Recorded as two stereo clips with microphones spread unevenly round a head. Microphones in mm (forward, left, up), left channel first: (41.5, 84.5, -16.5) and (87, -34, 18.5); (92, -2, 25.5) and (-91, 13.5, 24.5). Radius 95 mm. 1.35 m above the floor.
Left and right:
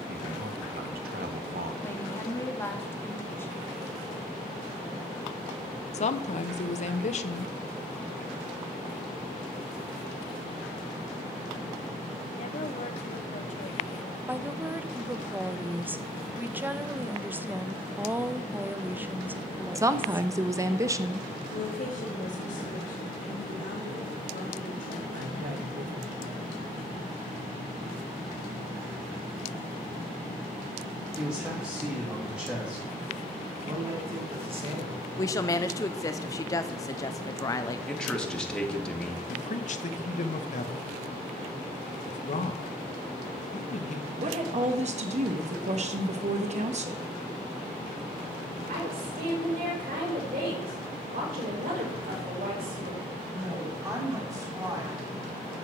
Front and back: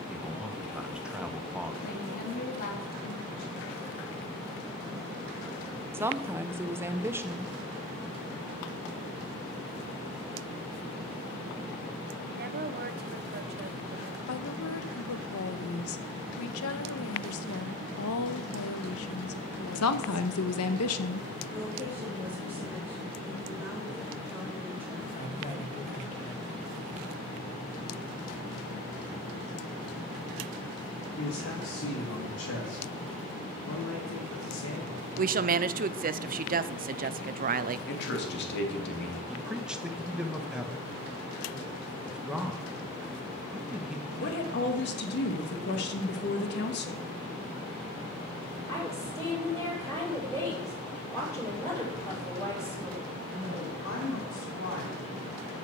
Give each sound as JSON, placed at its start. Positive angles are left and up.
{"t": 0.1, "sound": "a man speaking", "azimuth_deg": -100, "distance_m": 1.0}
{"t": 1.8, "sound": "a woman speaking", "azimuth_deg": 40, "distance_m": 2.5}
{"t": 5.9, "sound": "a woman speaking", "azimuth_deg": 100, "distance_m": 0.9}
{"t": 12.3, "sound": "a woman speaking", "azimuth_deg": 145, "distance_m": 1.0}
{"t": 14.3, "sound": "a woman speaking", "azimuth_deg": 5, "distance_m": 1.0}
{"t": 19.8, "sound": "a woman speaking", "azimuth_deg": -5, "distance_m": 1.1}
{"t": 21.5, "sound": "a woman speaking", "azimuth_deg": 95, "distance_m": 2.5}
{"t": 25.1, "sound": "a man speaking", "azimuth_deg": -60, "distance_m": 1.4}
{"t": 31.2, "sound": "a man speaking", "azimuth_deg": 15, "distance_m": 2.5}
{"t": 33.6, "sound": "a man speaking", "azimuth_deg": -25, "distance_m": 3.5}
{"t": 35.2, "sound": "a woman speaking", "azimuth_deg": 155, "distance_m": 0.6}
{"t": 37.9, "sound": "a man speaking", "azimuth_deg": 30, "distance_m": 2.5}
{"t": 39.3, "sound": "a man speaking", "azimuth_deg": 90, "distance_m": 1.3}
{"t": 44.1, "sound": "a woman speaking", "azimuth_deg": -40, "distance_m": 1.6}
{"t": 48.7, "sound": "a woman speaking", "azimuth_deg": -80, "distance_m": 4.5}
{"t": 53.3, "sound": "a woman speaking", "azimuth_deg": -5, "distance_m": 5.0}